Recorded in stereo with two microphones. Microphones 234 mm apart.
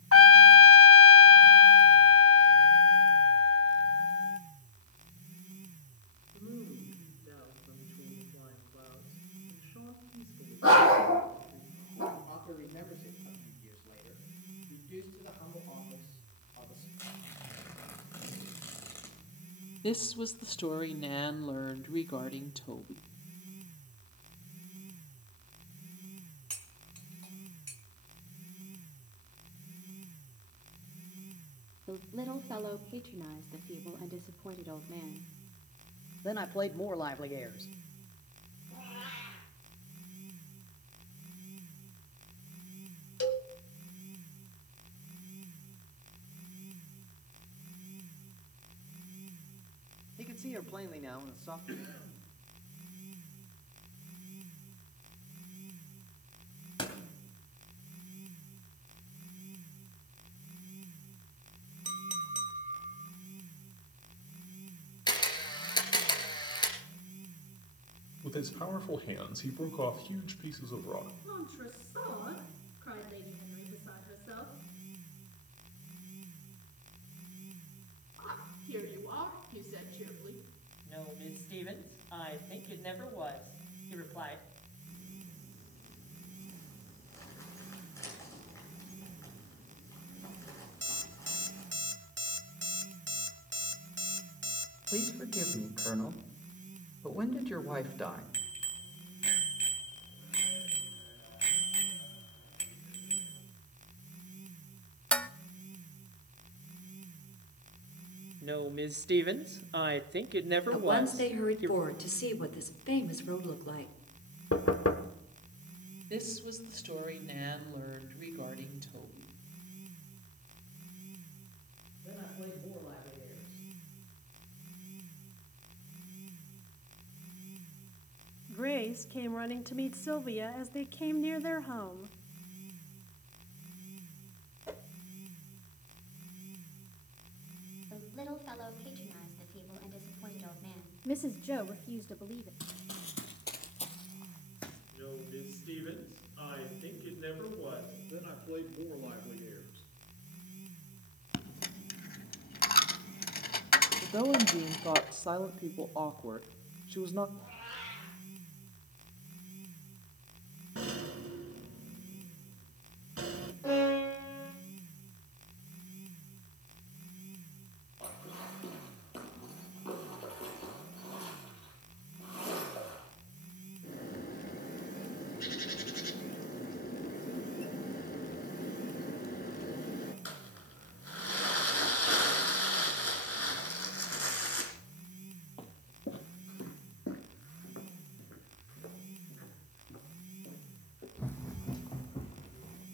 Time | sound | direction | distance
0.1 | a trumpet | 65° left (ahead or behind) | 0.7 m
6.3 | a woman speaking | 60° right (ahead or behind) | 7 m
10.6 | a dog barking | 60° left (ahead or behind) | 9.5 m
12.2 | a man speaking | 35° left (ahead or behind) | 5 m
17.0 | tearing paper | 10° left (ahead or behind) | 3.5 m
19.8 | a woman speaking | 20° left (ahead or behind) | 0.7 m
26.5 | cutlery clinking | 75° right (ahead or behind) | 1.4 m
31.9 | a woman speaking | 15° right (ahead or behind) | 0.9 m
36.2 | a man speaking | 15° left (ahead or behind) | 0.6 m
38.7 | a cat meowing | 25° left (ahead or behind) | 8.5 m
43.2 | a cowbell | 70° left (ahead or behind) | 1.2 m
50.2 | a man speaking | 5° right (ahead or behind) | 1.4 m
51.7 | a cough | 75° left (ahead or behind) | 4.5 m
56.8 | a door slam | 20° left (ahead or behind) | 2.5 m
61.9 | a clink | 30° right (ahead or behind) | 2 m
65.1 | a camera shutter | 20° left (ahead or behind) | 3 m
68.2 | a man speaking | 20° left (ahead or behind) | 2.0 m
71.2 | a woman speaking | 50° right (ahead or behind) | 6 m
78.2 | a woman speaking | 65° right (ahead or behind) | 5.5 m
80.8 | a woman speaking | 5° left (ahead or behind) | 3.5 m
84.9 | crumpling | 10° left (ahead or behind) | 9 m
90.8 | an alarm clock | 75° right (ahead or behind) | 1.8 m
94.9 | a man speaking | centre (ahead or behind) | 2.5 m
98.3 | a bicycle bell | 80° left | 3 m
105.1 | dishes clattering | 5° left (ahead or behind) | 0.6 m
108.4 | a woman speaking | 45° right (ahead or behind) | 0.8 m
110.7 | a woman speaking | 60° left (ahead or behind) | 2 m
114.5 | knocking | 70° left (ahead or behind) | 1.2 m
116.1 | a woman speaking | 40° right (ahead or behind) | 2.5 m
122.0 | a man speaking | 5° left (ahead or behind) | 9 m
128.5 | a woman speaking | 10° left (ahead or behind) | 0.7 m
134.7 | a whoosh | 10° right (ahead or behind) | 0.7 m
137.9 | a woman speaking | centre (ahead or behind) | 4 m
141.1 | a woman speaking | 5° left (ahead or behind) | 0.7 m
142.6 | running footsteps | 65° left (ahead or behind) | 1.3 m
144.9 | a woman speaking | 60° left (ahead or behind) | 8 m
148.1 | a man speaking | 35° right (ahead or behind) | 7 m
151.3 | a dropped coin | 40° left (ahead or behind) | 0.5 m
154.0 | a woman speaking | 20° right (ahead or behind) | 0.8 m
157.4 | a cat meowing | 60° left (ahead or behind) | 9 m
160.8 | a rattle | 60° right (ahead or behind) | 0.7 m
163.6 | a violin | 10° left (ahead or behind) | 10 m
168.0 | dishes clattering | 25° left (ahead or behind) | 10 m
173.8 | a bird | 40° left (ahead or behind) | 1.4 m
180.2 | crumpling | 75° left (ahead or behind) | 3.5 m
185.6 | footsteps | 25° left (ahead or behind) | 1.1 m
191.2 | running footsteps | 5° left (ahead or behind) | 1.4 m